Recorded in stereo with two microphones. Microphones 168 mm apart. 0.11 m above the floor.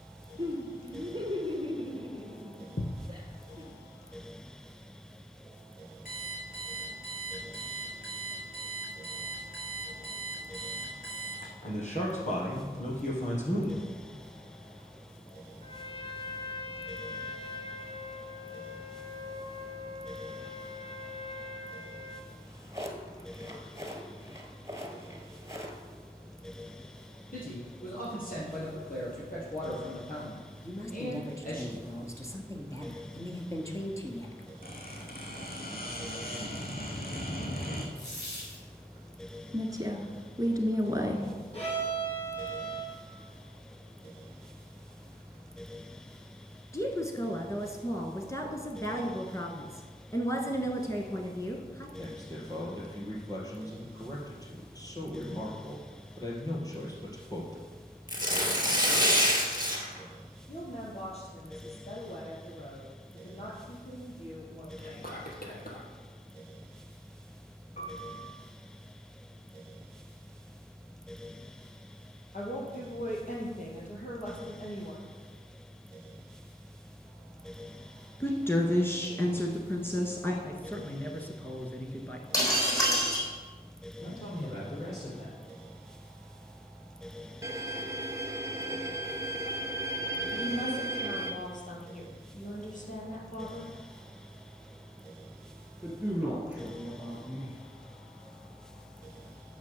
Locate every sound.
0.4 s laughter: 30° right (ahead or behind), 2.0 m
2.8 s a thud: 65° left (ahead or behind), 1.3 m
6.0 s an alarm clock: 55° left (ahead or behind), 3 m
11.7 s a man speaking: 45° left (ahead or behind), 3.5 m
15.6 s a trumpet: 30° left (ahead or behind), 1.1 m
22.3 s a drawer: 20° right (ahead or behind), 1.4 m
27.3 s a man speaking: 60° left (ahead or behind), 3 m
30.6 s a woman speaking: 20° left (ahead or behind), 1.7 m
34.6 s a squeak: 60° left (ahead or behind), 2 m
38.0 s a dropped coin: 80° left, 5 m
39.5 s a woman speaking: 20° right (ahead or behind), 1.1 m
41.5 s a violin: 35° left (ahead or behind), 3.5 m
46.7 s a woman speaking: 20° left (ahead or behind), 1.1 m
52.0 s a man speaking: 20° left (ahead or behind), 2.5 m
58.1 s tearing paper: 25° right (ahead or behind), 2.5 m
60.5 s a woman speaking: 40° left (ahead or behind), 2 m
64.8 s whispering: 65° left (ahead or behind), 2.5 m
67.8 s a piano: 40° left (ahead or behind), 5 m
72.3 s a woman speaking: 50° left (ahead or behind), 3 m
78.2 s a woman speaking: 15° left (ahead or behind), 1.3 m
80.4 s a man speaking: 10° left (ahead or behind), 1.3 m
82.3 s breaking glass: 20° left (ahead or behind), 3.5 m
84.0 s a man speaking: 35° left (ahead or behind), 4.5 m
87.4 s a violin: 20° right (ahead or behind), 1.2 m
90.3 s a woman speaking: 50° left (ahead or behind), 2.5 m
95.8 s a man speaking: 5° right (ahead or behind), 2 m